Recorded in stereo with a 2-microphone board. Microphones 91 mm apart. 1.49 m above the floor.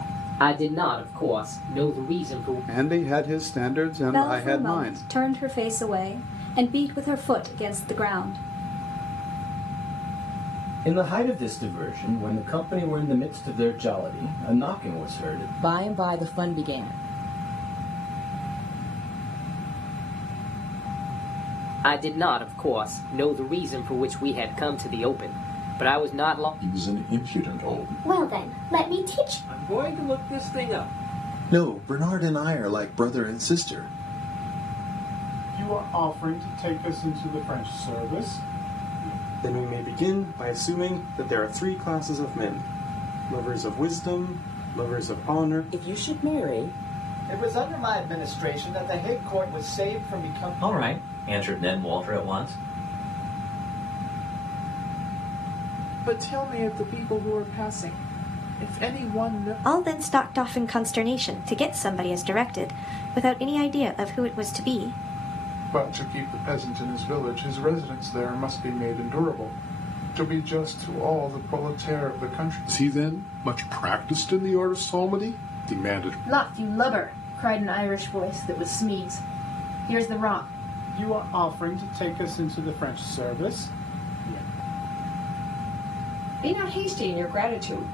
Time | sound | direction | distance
0.4 | a man speaking | 30° right (ahead or behind) | 0.6 m
2.7 | a man speaking | 15° right (ahead or behind) | 0.6 m
4.1 | a woman speaking | 50° right (ahead or behind) | 0.9 m
10.8 | a man speaking | 35° right (ahead or behind) | 1.9 m
15.6 | a woman speaking | 50° right (ahead or behind) | 0.5 m
21.8 | a man speaking | 20° left (ahead or behind) | 0.5 m
26.6 | a man speaking | 75° right (ahead or behind) | 1.4 m
28.1 | a woman speaking | 50° right (ahead or behind) | 1.4 m
29.5 | a woman speaking | 25° right (ahead or behind) | 2.5 m
31.5 | a man speaking | 45° right (ahead or behind) | 0.7 m
35.5 | a man speaking | 85° left | 1.8 m
39.4 | a man speaking | 40° left (ahead or behind) | 0.9 m
45.7 | a woman speaking | 60° left (ahead or behind) | 1.0 m
47.3 | a man speaking | 50° right (ahead or behind) | 1.9 m
50.6 | a man speaking | 20° right (ahead or behind) | 2 m
56.0 | a woman speaking | 25° left (ahead or behind) | 1.2 m
59.6 | a woman speaking | 5° right (ahead or behind) | 0.6 m
65.7 | a man speaking | 25° right (ahead or behind) | 1.4 m
72.7 | a man speaking | 20° left (ahead or behind) | 0.7 m
76.3 | a woman speaking | 30° left (ahead or behind) | 1.0 m
80.9 | a man speaking | 60° left (ahead or behind) | 0.8 m
86.4 | a woman speaking | 65° right (ahead or behind) | 3 m